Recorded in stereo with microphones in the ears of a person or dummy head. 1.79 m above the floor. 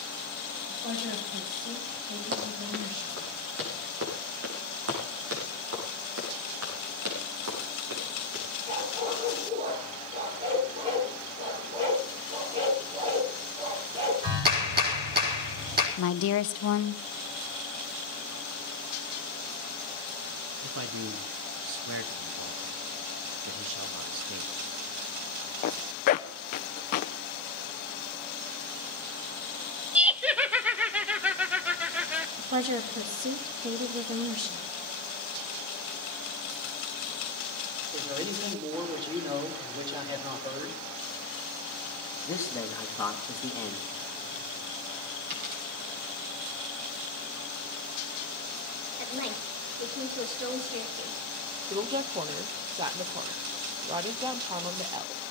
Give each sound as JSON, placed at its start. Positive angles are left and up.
{"t": 0.7, "sound": "a woman speaking", "side_deg": -50, "distance_m": 8.5}
{"t": 2.3, "sound": "running footsteps", "side_deg": -55, "distance_m": 4.5}
{"t": 8.7, "sound": "a dog barking", "side_deg": -35, "distance_m": 6.0}
{"t": 14.2, "sound": "a clap", "side_deg": -45, "distance_m": 4.5}
{"t": 16.0, "sound": "a woman speaking", "side_deg": 65, "distance_m": 0.8}
{"t": 20.6, "sound": "a man speaking", "side_deg": -70, "distance_m": 1.5}
{"t": 25.6, "sound": "a zipper", "side_deg": 50, "distance_m": 1.0}
{"t": 29.9, "sound": "laughter", "side_deg": -10, "distance_m": 0.9}
{"t": 32.4, "sound": "a woman speaking", "side_deg": -40, "distance_m": 4.0}
{"t": 37.9, "sound": "a man speaking", "side_deg": -25, "distance_m": 4.5}
{"t": 42.3, "sound": "a man speaking", "side_deg": 20, "distance_m": 2.0}
{"t": 45.3, "sound": "a dropped coin", "side_deg": -55, "distance_m": 5.5}
{"t": 49.0, "sound": "a woman speaking", "side_deg": -60, "distance_m": 6.0}
{"t": 51.7, "sound": "a woman speaking", "side_deg": -25, "distance_m": 1.2}